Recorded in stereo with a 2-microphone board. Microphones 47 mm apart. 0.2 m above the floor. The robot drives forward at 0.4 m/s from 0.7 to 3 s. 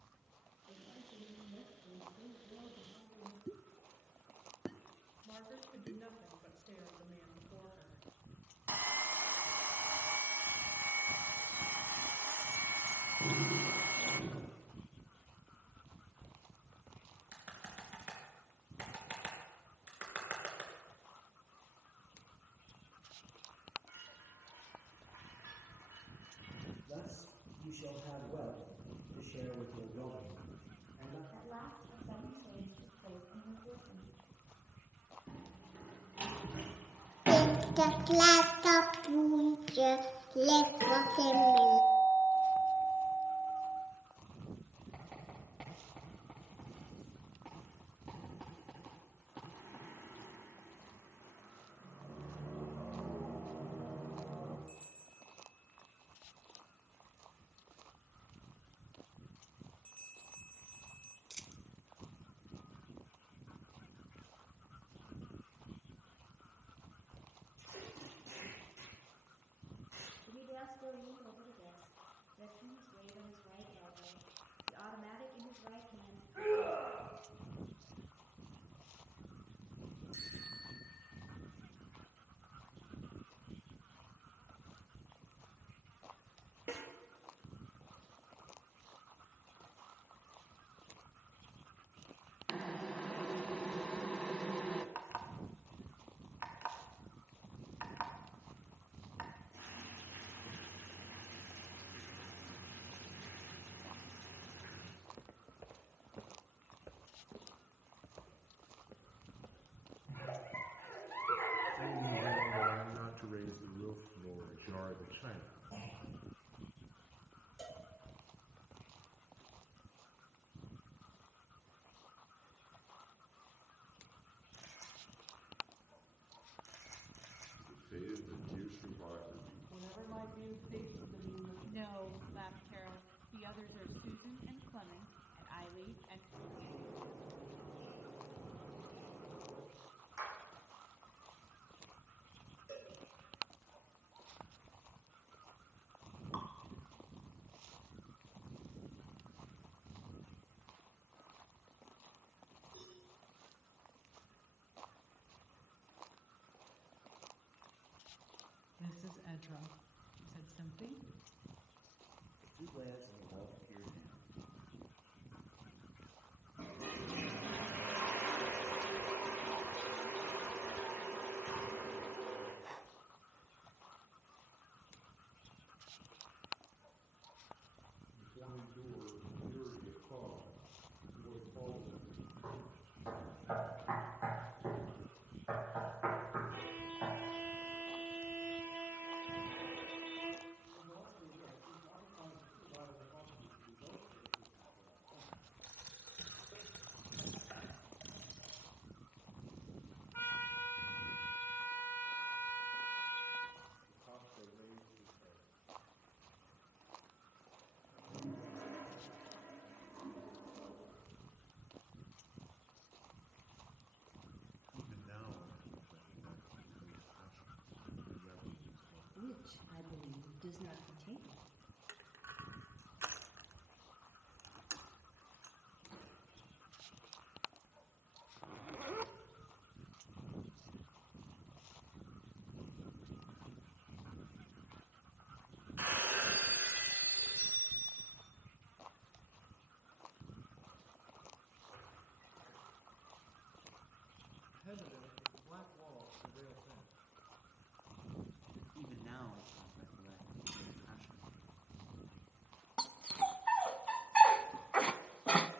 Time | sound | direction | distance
0.7 | a woman speaking | 60° right (ahead or behind) | 6 m
3.5 | a pop | 10° left (ahead or behind) | 0.7 m
5.2 | a woman speaking | 5° right (ahead or behind) | 3.5 m
8.7 | sawing | 45° right (ahead or behind) | 0.6 m
13.2 | dripping | 5° right (ahead or behind) | 4.5 m
17.3 | typing on a keyboard | 30° right (ahead or behind) | 3 m
23.9 | a chime | 55° right (ahead or behind) | 7.5 m
26.9 | a man speaking | 70° right (ahead or behind) | 5 m
31.3 | a woman speaking | 80° right | 10 m
35.3 | a door slam | 35° right (ahead or behind) | 4.5 m
37.3 | singing | 10° right (ahead or behind) | 1.2 m
40.8 | a doorbell | 60° right (ahead or behind) | 4.5 m
44.9 | writing | 35° right (ahead or behind) | 8 m
49.5 | singing | 55° right (ahead or behind) | 6.5 m
54.7 | a bell | 25° left (ahead or behind) | 0.6 m
61.3 | a dropped coin | centre (ahead or behind) | 0.8 m
67.6 | tape being pulled | 70° right (ahead or behind) | 5 m
70.2 | a woman speaking | 40° right (ahead or behind) | 2.5 m
76.3 | a scream | 45° right (ahead or behind) | 6.5 m
80.1 | a bicycle bell | 80° right | 7 m
86.7 | a snare drum | 60° right (ahead or behind) | 3 m
92.5 | boiling | 20° left (ahead or behind) | 1.1 m
95.0 | an alarm clock | 45° right (ahead or behind) | 1.4 m
99.5 | boiling | 80° right | 10 m
105.0 | footsteps | 50° right (ahead or behind) | 1.5 m
110.1 | a giggle | 45° left (ahead or behind) | 2 m
111.8 | a man speaking | 55° right (ahead or behind) | 2 m
115.7 | a clunk | 65° right (ahead or behind) | 9.5 m
117.6 | a cowbell | 10° right (ahead or behind) | 3 m
124.5 | a camera shutter | 80° right | 4 m
127.6 | a man speaking | 10° right (ahead or behind) | 3 m
129.7 | a woman speaking | 25° right (ahead or behind) | 1.8 m
131.6 | a woman speaking | 30° right (ahead or behind) | 1.1 m
136.3 | a bird | 75° right (ahead or behind) | 7.5 m
140.2 | a clap | 85° right | 9.5 m
142.7 | a cowbell | 65° right (ahead or behind) | 3 m
146.3 | dripping | 65° right (ahead or behind) | 1.8 m
152.7 | a cowbell | 65° right (ahead or behind) | 6.5 m
158.8 | a woman speaking | 20° left (ahead or behind) | 1.3 m
162.4 | a man speaking | 70° right (ahead or behind) | 3 m
166.6 | a toilet flushing | 65° right (ahead or behind) | 8 m
172.6 | breathing | 5° left (ahead or behind) | 0.8 m
178.2 | a man speaking | 65° right (ahead or behind) | 5 m
182.4 | knocking | 80° right | 8 m
186.5 | a violin | 40° right (ahead or behind) | 5.5 m
190.7 | a man speaking | 55° right (ahead or behind) | 7.5 m
195.6 | a dropped coin | 25° left (ahead or behind) | 2.5 m
200.1 | a trumpet | 45° left (ahead or behind) | 1.3 m
203.9 | a man speaking | 50° right (ahead or behind) | 4.5 m
207.9 | a toilet flushing | 70° right (ahead or behind) | 6 m
214.7 | a man speaking | 15° right (ahead or behind) | 2 m
219.2 | a woman speaking | 20° right (ahead or behind) | 2.5 m
221.9 | crushing | 60° right (ahead or behind) | 0.6 m
225.8 | tearing paper | 50° right (ahead or behind) | 8.5 m
228.4 | a zipper | 30° right (ahead or behind) | 0.6 m
235.8 | breaking glass | 40° right (ahead or behind) | 1.4 m
241.7 | a squeak | 75° right (ahead or behind) | 6.5 m
244.5 | a man speaking | 10° right (ahead or behind) | 1.9 m
248.8 | a man speaking | 10° left (ahead or behind) | 1.9 m
250.5 | sawing | 25° right (ahead or behind) | 4 m
252.8 | a dog barking | 20° left (ahead or behind) | 0.6 m